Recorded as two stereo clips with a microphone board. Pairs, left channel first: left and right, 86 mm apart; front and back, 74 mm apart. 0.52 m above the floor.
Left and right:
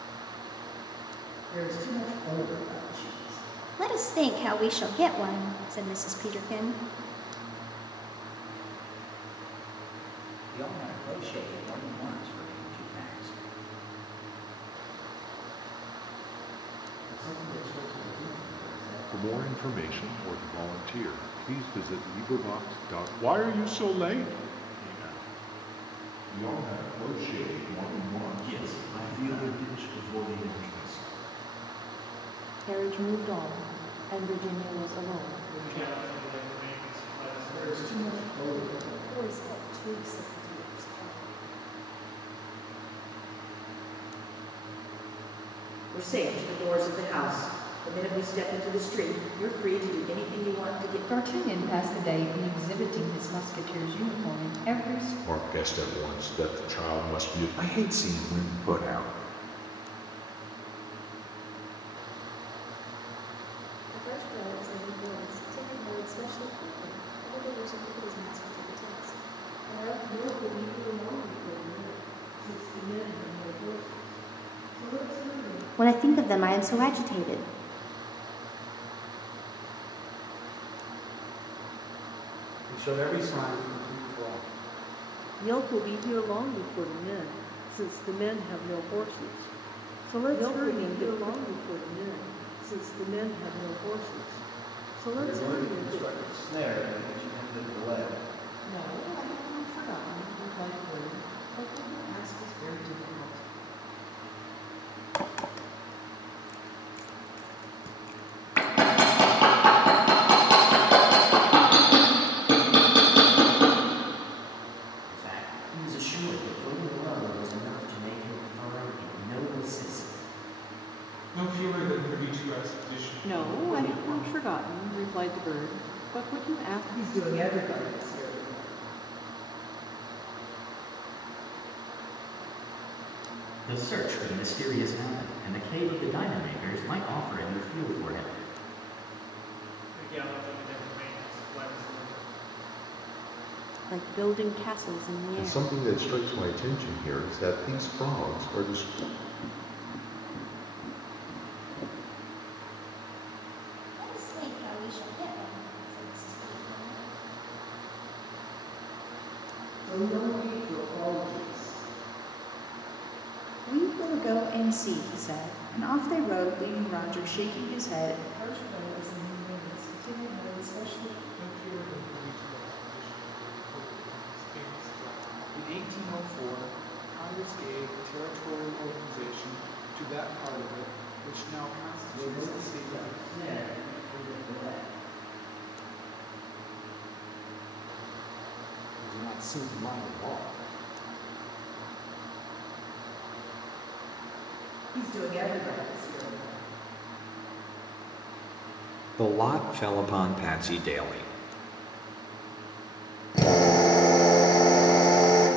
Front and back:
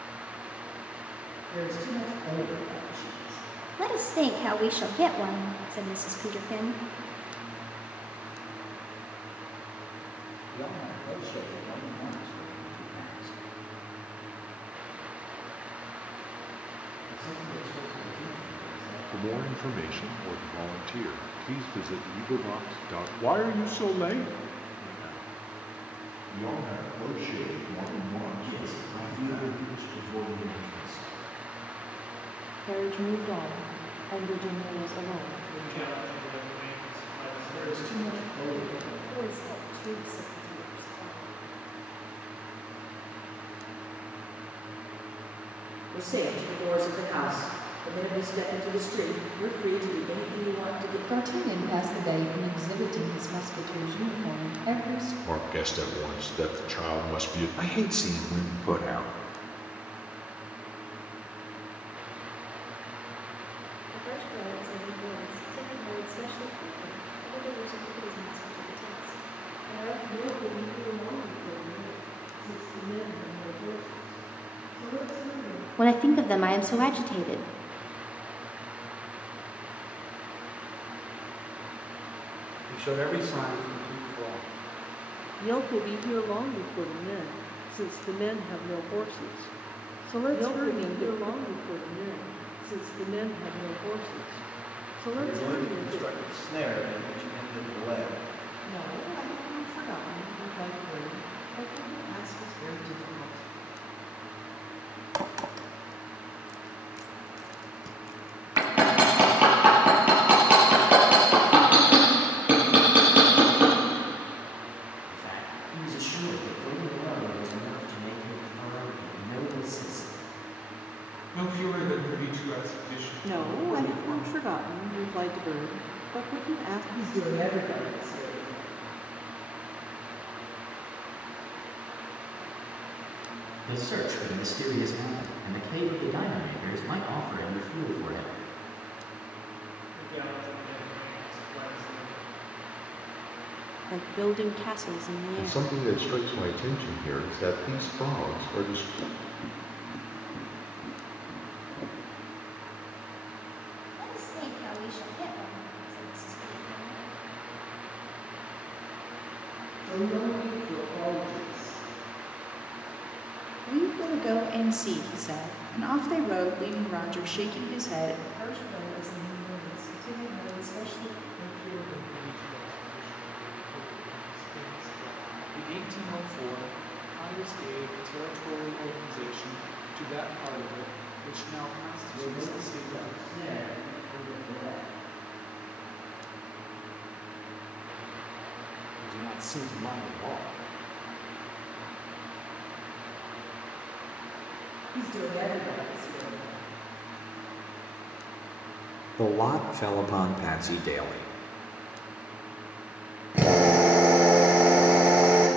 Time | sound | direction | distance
1.5 | a man speaking | 125° right | 4 m
3.8 | a woman speaking | 155° right | 0.9 m
10.5 | a man speaking | 5° right | 2.5 m
17.1 | a man speaking | 15° right | 4 m
19.1 | a man speaking | 130° left | 0.8 m
23.2 | a man speaking | 20° right | 0.9 m
26.3 | a man speaking | 115° right | 3.5 m
28.4 | a man speaking | 160° right | 7 m
32.7 | a woman speaking | 45° right | 1.0 m
35.6 | a man speaking | 70° right | 6.5 m
37.5 | a man speaking | 80° right | 5 m
39.0 | a woman speaking | 60° left | 2.5 m
45.9 | a man speaking | 145° right | 6.5 m
51.1 | a woman speaking | 165° left | 2.5 m
55.2 | a man speaking | 80° left | 1.8 m
57.6 | a man speaking | 75° right | 1.5 m
63.9 | a woman speaking | 60° left | 1.9 m
70.1 | a woman speaking | 50° right | 5 m
75.8 | a woman speaking | 55° left | 0.8 m
82.7 | a man speaking | 110° right | 2.5 m
85.4 | a woman speaking | 50° left | 0.7 m
90.3 | a woman speaking | 120° right | 1.0 m
95.2 | a man speaking | 95° right | 3 m
98.7 | a woman speaking | 55° left | 3.5 m
105.2 | a crack | 150° left | 0.6 m
108.6 | hammering | 115° right | 4.5 m
115.1 | a man speaking | 40° right | 3.5 m
121.3 | a woman speaking | 60° right | 4 m
123.2 | a woman speaking | 155° left | 1.0 m
126.9 | a woman speaking | 170° right | 4.5 m
133.7 | a man speaking | 150° left | 3.5 m
140.0 | a man speaking | 160° right | 6.5 m
143.9 | a woman speaking | 65° left | 0.7 m
145.4 | a man speaking | 50° left | 1.7 m
149.0 | tapping | 70° left | 1.4 m
154.0 | a woman speaking | 75° right | 2.5 m
159.8 | a woman speaking | 75° right | 4.5 m
163.7 | a woman speaking | 100° left | 1.3 m
168.2 | a woman speaking | 75° right | 3 m
171.4 | a woman speaking | 15° left | 2.5 m
175.6 | a man speaking | 130° right | 1.4 m
182.1 | a man speaking | 90° right | 7 m
189.0 | a man speaking | 95° left | 1.4 m
194.9 | a woman speaking | 165° right | 6 m
199.2 | a man speaking | 15° left | 1.0 m
203.3 | a drill | 115° left | 2.5 m